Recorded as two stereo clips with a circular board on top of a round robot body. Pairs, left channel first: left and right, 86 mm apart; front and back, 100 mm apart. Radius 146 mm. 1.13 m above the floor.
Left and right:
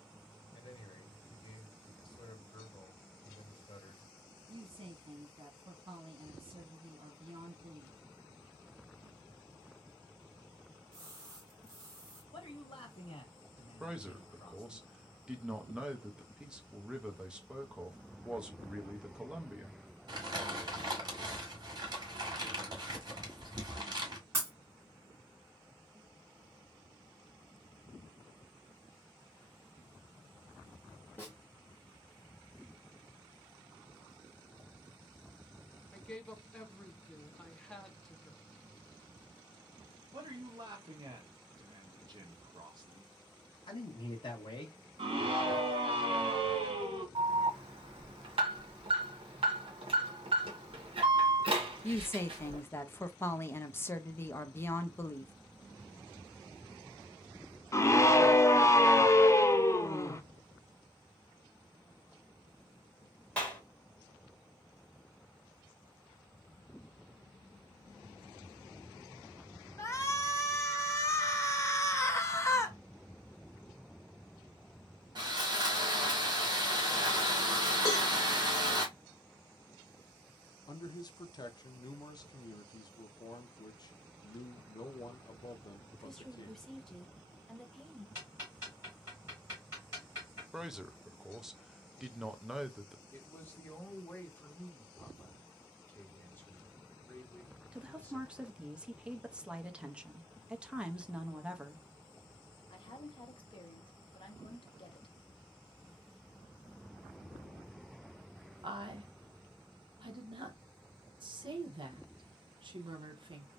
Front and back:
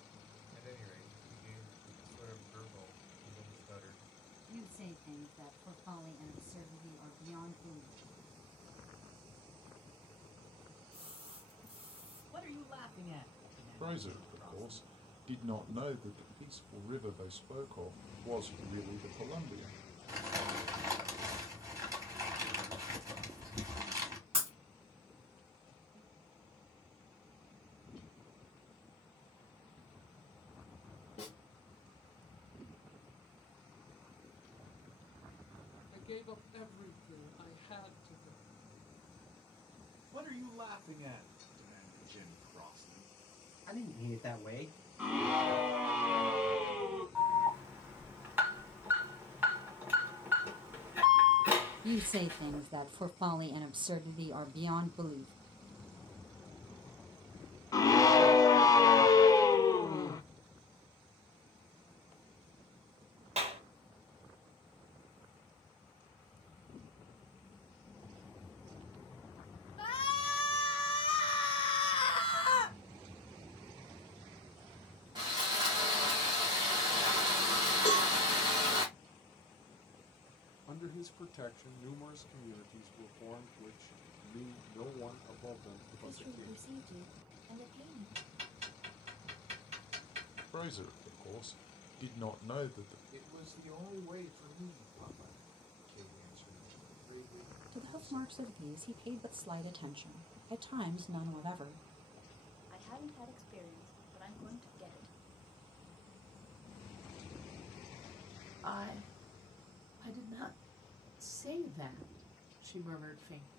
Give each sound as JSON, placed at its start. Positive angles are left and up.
{"t": 0.5, "sound": "a man speaking", "azimuth_deg": 90, "distance_m": 1.6}
{"t": 4.5, "sound": "a woman speaking", "azimuth_deg": -105, "distance_m": 1.6}
{"t": 10.9, "sound": "a splash", "azimuth_deg": -150, "distance_m": 1.4}
{"t": 12.3, "sound": "a man speaking", "azimuth_deg": 90, "distance_m": 1.5}
{"t": 13.8, "sound": "a man speaking", "azimuth_deg": -170, "distance_m": 0.7}
{"t": 20.1, "sound": "crumpling", "azimuth_deg": -125, "distance_m": 1.6}
{"t": 24.3, "sound": "breaking glass", "azimuth_deg": -155, "distance_m": 1.4}
{"t": 31.2, "sound": "a snare drum", "azimuth_deg": 20, "distance_m": 0.8}
{"t": 35.9, "sound": "a woman speaking", "azimuth_deg": 10, "distance_m": 1.1}
{"t": 40.1, "sound": "a man speaking", "azimuth_deg": -130, "distance_m": 1.0}
{"t": 43.7, "sound": "a man speaking", "azimuth_deg": 65, "distance_m": 1.0}
{"t": 45.0, "sound": "a scream", "azimuth_deg": -105, "distance_m": 1.5}
{"t": 47.1, "sound": "an alarm", "azimuth_deg": -110, "distance_m": 0.9}
{"t": 51.8, "sound": "a woman speaking", "azimuth_deg": 150, "distance_m": 0.6}
{"t": 57.7, "sound": "a scream", "azimuth_deg": 45, "distance_m": 0.7}
{"t": 63.4, "sound": "a clap", "azimuth_deg": 165, "distance_m": 1.0}
{"t": 69.8, "sound": "a shout", "azimuth_deg": 35, "distance_m": 1.0}
{"t": 75.2, "sound": "sawing", "azimuth_deg": -135, "distance_m": 0.5}
{"t": 77.8, "sound": "a cowbell", "azimuth_deg": 5, "distance_m": 0.6}
{"t": 80.7, "sound": "a man speaking", "azimuth_deg": 50, "distance_m": 0.7}
{"t": 86.0, "sound": "a woman speaking", "azimuth_deg": 180, "distance_m": 1.1}
{"t": 88.2, "sound": "ticking", "azimuth_deg": -155, "distance_m": 1.8}
{"t": 90.5, "sound": "a man speaking", "azimuth_deg": -5, "distance_m": 0.7}
{"t": 93.1, "sound": "a man speaking", "azimuth_deg": 155, "distance_m": 0.9}
{"t": 97.7, "sound": "a woman speaking", "azimuth_deg": -165, "distance_m": 0.7}
{"t": 102.7, "sound": "a woman speaking", "azimuth_deg": 95, "distance_m": 1.1}
{"t": 108.6, "sound": "a woman speaking", "azimuth_deg": -120, "distance_m": 0.9}